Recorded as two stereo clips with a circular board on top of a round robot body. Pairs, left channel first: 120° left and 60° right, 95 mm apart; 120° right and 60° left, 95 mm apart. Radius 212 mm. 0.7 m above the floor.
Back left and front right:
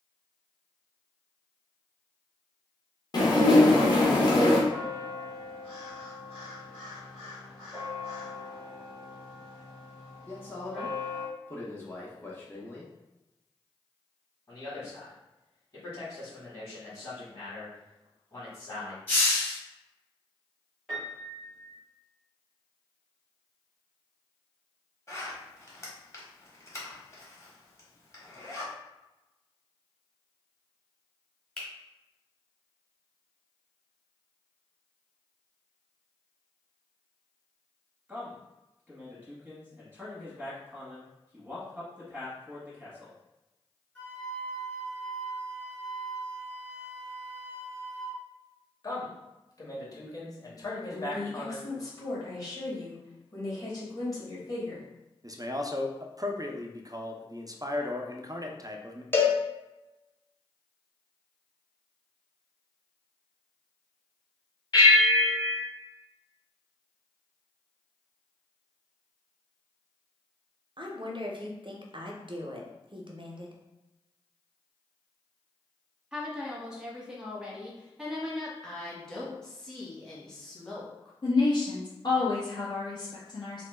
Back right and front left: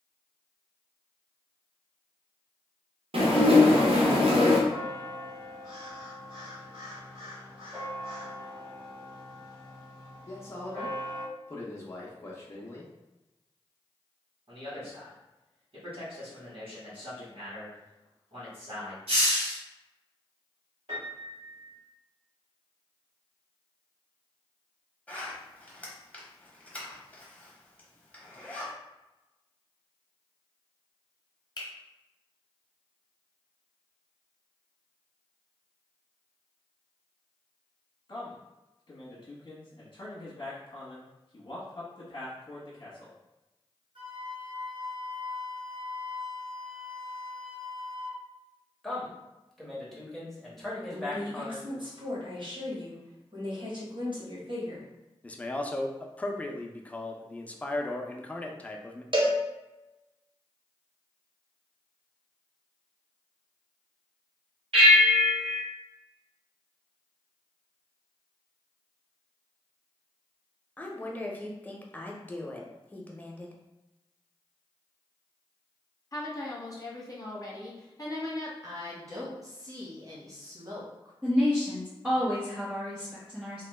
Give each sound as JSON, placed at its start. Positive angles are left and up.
{"t": 3.1, "sound": "dishes clattering", "azimuth_deg": 75, "distance_m": 1.0}
{"t": 4.7, "sound": "a bell", "azimuth_deg": 100, "distance_m": 1.3}
{"t": 10.3, "sound": "a man speaking", "azimuth_deg": -175, "distance_m": 0.8}
{"t": 14.5, "sound": "a man speaking", "azimuth_deg": 70, "distance_m": 1.8}
{"t": 19.1, "sound": "a hiss", "azimuth_deg": 45, "distance_m": 0.9}
{"t": 20.9, "sound": "a piano", "azimuth_deg": 35, "distance_m": 0.6}
{"t": 25.1, "sound": "a zipper", "azimuth_deg": 170, "distance_m": 1.4}
{"t": 31.6, "sound": "a finger snap", "azimuth_deg": -155, "distance_m": 1.2}
{"t": 38.1, "sound": "a man speaking", "azimuth_deg": -135, "distance_m": 1.1}
{"t": 44.0, "sound": "a flute", "azimuth_deg": 50, "distance_m": 1.5}
{"t": 48.8, "sound": "a man speaking", "azimuth_deg": 155, "distance_m": 1.4}
{"t": 50.9, "sound": "a woman speaking", "azimuth_deg": 75, "distance_m": 1.8}
{"t": 55.2, "sound": "a man speaking", "azimuth_deg": -50, "distance_m": 0.6}
{"t": 59.1, "sound": "a cowbell", "azimuth_deg": 55, "distance_m": 0.7}
{"t": 64.7, "sound": "a bell", "azimuth_deg": 75, "distance_m": 1.2}
{"t": 70.8, "sound": "a woman speaking", "azimuth_deg": -50, "distance_m": 0.8}
{"t": 76.1, "sound": "a woman speaking", "azimuth_deg": -135, "distance_m": 1.3}
{"t": 78.6, "sound": "a woman speaking", "azimuth_deg": 40, "distance_m": 1.3}
{"t": 81.2, "sound": "a woman speaking", "azimuth_deg": 140, "distance_m": 1.0}